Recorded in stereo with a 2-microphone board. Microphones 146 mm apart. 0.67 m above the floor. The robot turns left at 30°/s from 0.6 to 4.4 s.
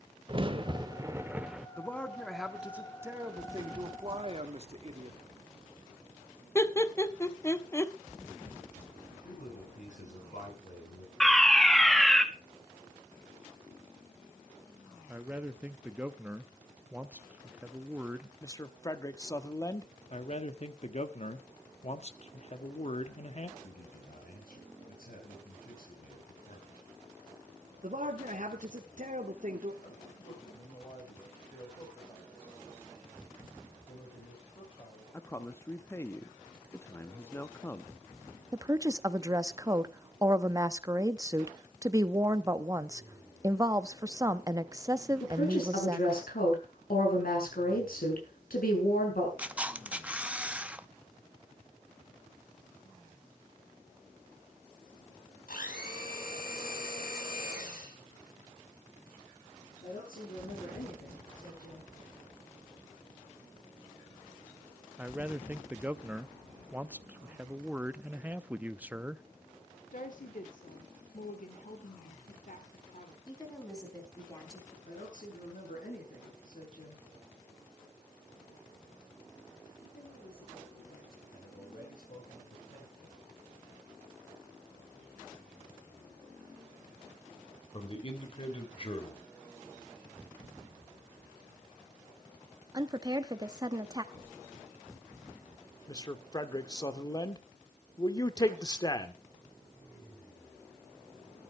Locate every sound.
0.3 s a crack: 145° right, 0.7 m; by 1.7 s 175° right, 0.7 m
1.8 s a man speaking: 15° left, 1.7 m; by 5.2 s 60° right, 1.7 m
6.5 s laughter: 20° left (ahead or behind), 1.0 m
9.2 s a man speaking: 60° left (ahead or behind), 9.5 m
11.2 s a fire alarm: 5° left (ahead or behind), 1.5 m
15.1 s a man speaking: 10° right (ahead or behind), 0.8 m
18.4 s a man speaking: 25° left (ahead or behind), 1.1 m
20.1 s a man speaking: 45° left (ahead or behind), 1.4 m
23.6 s a man speaking: 80° left, 4 m
27.8 s a man speaking: 60° right (ahead or behind), 1.7 m
29.8 s a man speaking: 40° left (ahead or behind), 4.5 m
35.1 s a man speaking: 15° left (ahead or behind), 0.7 m
38.5 s a woman speaking: 25° right (ahead or behind), 0.7 m
45.2 s a woman speaking: 80° left, 6.5 m
49.4 s a camera shutter: 10° right (ahead or behind), 0.7 m
55.5 s a blender: 80° left, 5.5 m
59.8 s a woman speaking: 80° left, 8.5 m
65.0 s a man speaking: 10° right (ahead or behind), 0.5 m
69.9 s a woman speaking: 65° left (ahead or behind), 1.9 m
73.3 s a woman speaking: 25° left (ahead or behind), 5 m
74.8 s a woman speaking: 60° left (ahead or behind), 7.5 m
79.8 s a woman speaking: 85° left, 10 m
81.3 s a man speaking: 65° left (ahead or behind), 9.5 m
87.7 s a man speaking: 40° left (ahead or behind), 3 m
92.7 s a woman speaking: 25° right (ahead or behind), 1.2 m
94.1 s a squeak: 50° left (ahead or behind), 7 m
95.9 s a man speaking: 25° left (ahead or behind), 1.5 m